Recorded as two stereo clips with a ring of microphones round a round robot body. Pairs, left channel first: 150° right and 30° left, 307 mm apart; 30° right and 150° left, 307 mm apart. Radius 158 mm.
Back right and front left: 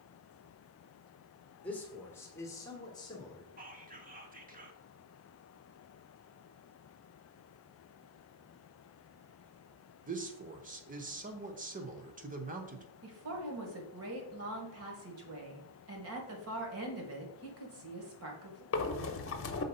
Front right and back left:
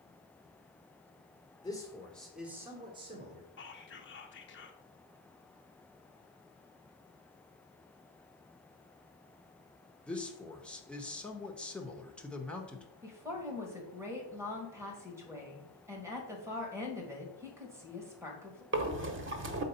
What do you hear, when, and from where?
1.6 s a man speaking: 75° right, 1.4 m; by 3.5 s 155° left, 1.5 m
3.6 s whispering: 15° right, 1.1 m
10.1 s a man speaking: 50° left, 0.9 m
13.0 s a woman speaking: 70° left, 1.8 m
18.7 s breathing: 175° right, 0.9 m